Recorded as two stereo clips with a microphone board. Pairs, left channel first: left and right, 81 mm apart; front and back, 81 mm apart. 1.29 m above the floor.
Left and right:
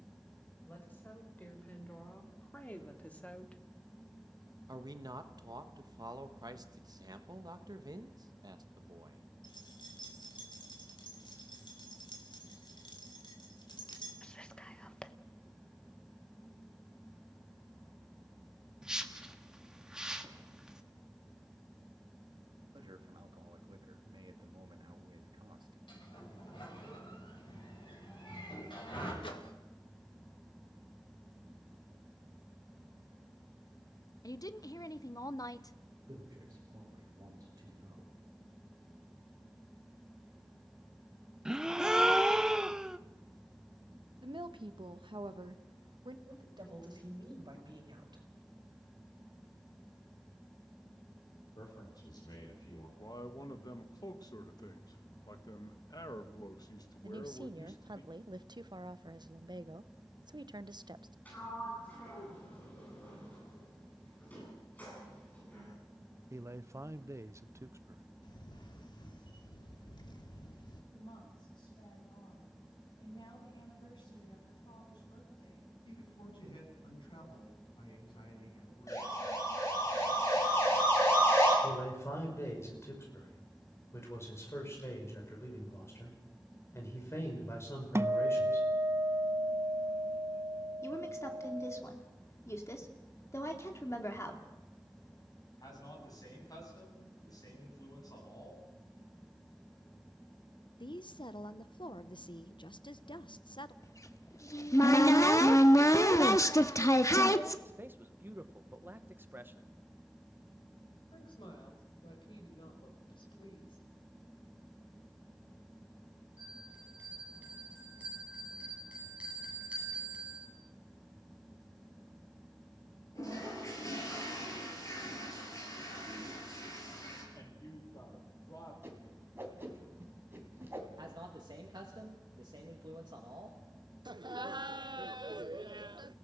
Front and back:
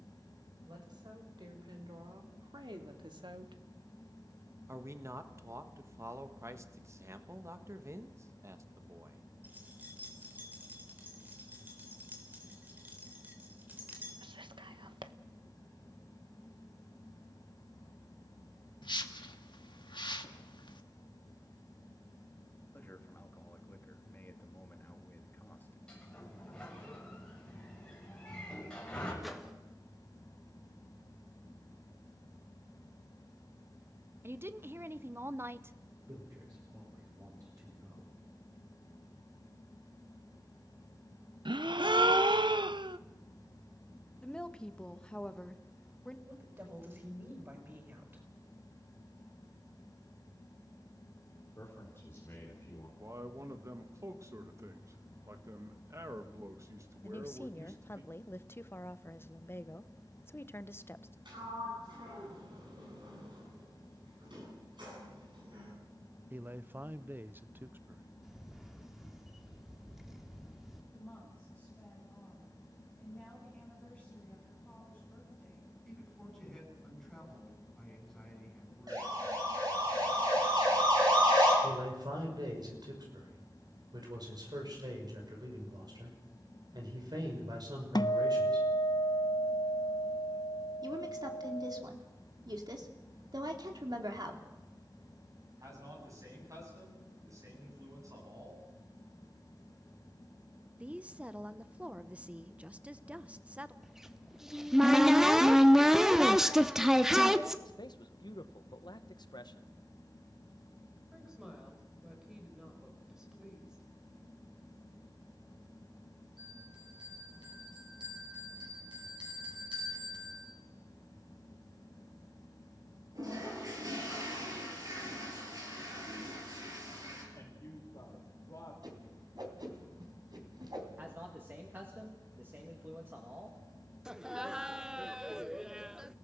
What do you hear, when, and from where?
0.6 s a woman speaking: 155° left, 5 m; by 3.6 s 170° left, 1.2 m
4.7 s a man speaking: 125° right, 1.3 m
9.4 s keys jangling: 110° left, 3.5 m
14.2 s whispering: 170° left, 1.0 m
18.8 s a whoosh: 5° right, 1.3 m
22.7 s a man speaking: 65° right, 1.8 m
25.9 s a sliding door: 80° left, 6.5 m
29.2 s a microwave: 90° left, 1.9 m
34.2 s a woman speaking: 125° left, 0.8 m
36.1 s a man speaking: 140° right, 5 m
41.5 s a gasp: 170° right, 0.6 m
44.2 s a woman speaking: 80° right, 1.1 m
46.3 s a woman speaking: 120° right, 5.5 m
51.5 s a man speaking: 60° left, 4 m
53.0 s a man speaking: 130° left, 1.8 m
57.0 s a woman speaking: 60° right, 0.8 m
61.2 s a sliding door: 160° left, 9 m
66.3 s a man speaking: 125° right, 0.7 m
68.2 s a camera shutter: 95° left, 1.4 m
70.9 s a woman speaking: 85° left, 7.5 m
75.8 s a man speaking: 85° left, 9.5 m
78.9 s a siren: 140° left, 9 m; by 81.5 s 155° left, 10.5 m
81.6 s a man speaking: 150° left, 6 m
88.0 s a guitar: 30° right, 0.7 m
90.8 s a woman speaking: 145° left, 2.5 m
95.6 s a man speaking: 130° left, 8 m
100.8 s a woman speaking: 105° left, 0.8 m
103.8 s a cupboard door: 100° left, 0.9 m
107.7 s a man speaking: 25° right, 1.2 m
111.1 s a woman speaking: 100° left, 5.5 m
116.4 s a bell: 160° right, 10 m
123.2 s a toilet flushing: 140° left, 6 m
127.3 s a man speaking: 50° left, 5.5 m
128.8 s a whoosh: 150° right, 3 m
131.0 s a man speaking: 115° right, 2.5 m
134.1 s laughter: 100° right, 0.5 m